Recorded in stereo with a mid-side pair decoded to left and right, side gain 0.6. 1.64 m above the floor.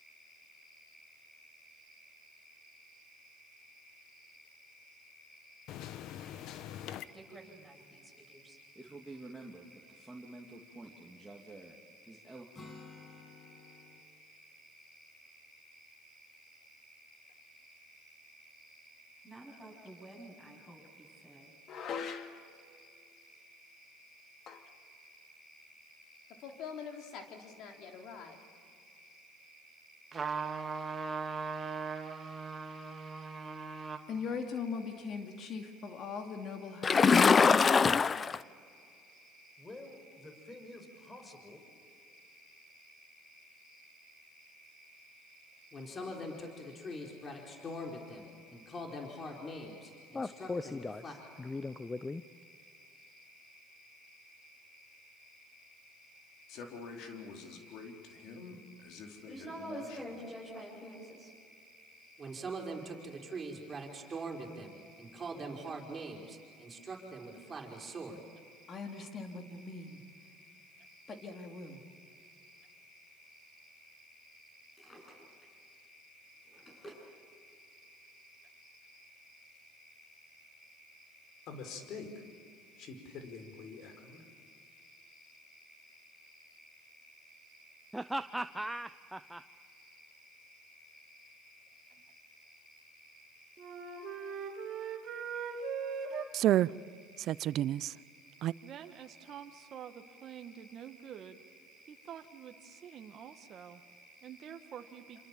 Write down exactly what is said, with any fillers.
Dick recognized these figures. It will be remembered that the fundamental point in Javert is Elphi. Not about the wedding, I hope, he said. The fulfillment of the second has not yet arrived. And Yoritomo became the chief of all the noble houses. Well, the thing is possible. When some of them took to the trees, Braddock stormed at them and called them hard names. Well, of course he does, flat. Agreed Uncle Wiggily. Separation was as great to him as if they It's had not always fair to judge by appearances. When some of them took to the trees, Braddock stormed at them and called them hard names and struck them with the flat of his sword. I understand what you mean, but yet I will. A mistake, she pityingly echoed. Sir, said Sir Dinas, I... Then, as Tom saw the playing did no good, he thought he would sing also, and therefore he began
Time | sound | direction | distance
5.7 | a microwave | 65° left | 1.0 m
7.1 | a woman speaking | 10° right | 9 m
8.8 | a man speaking | 10° right | 3 m
12.6 | a guitar | 25° left | 4.5 m
19.2 | a woman speaking | 5° left | 10 m
21.7 | dishes clattering | 50° left | 2.0 m
26.3 | a woman speaking | 65° left | 3.5 m
30.1 | a trumpet | 30° right | 1.8 m
34.1 | a woman speaking | 50° left | 2.5 m
36.8 | a splash | 30° left | 0.6 m
39.6 | a man speaking | 20° left | 5.5 m
45.7 | a man speaking | 30° left | 4 m
50.1 | a man speaking | 20° left | 0.8 m
56.5 | a man speaking | 65° left | 4 m
59.3 | a woman speaking | 15° left | 8.5 m
62.2 | a man speaking | 25° right | 5.5 m
68.7 | a woman speaking | 35° left | 4 m
74.8 | a drawer | 25° left | 9 m
81.5 | a man speaking | 60° left | 5 m
87.9 | laughter | 5° right | 0.6 m
93.6 | a flute | 50° right | 3 m
96.3 | a woman speaking | 55° right | 0.6 m
98.6 | a woman speaking | 45° right | 1.6 m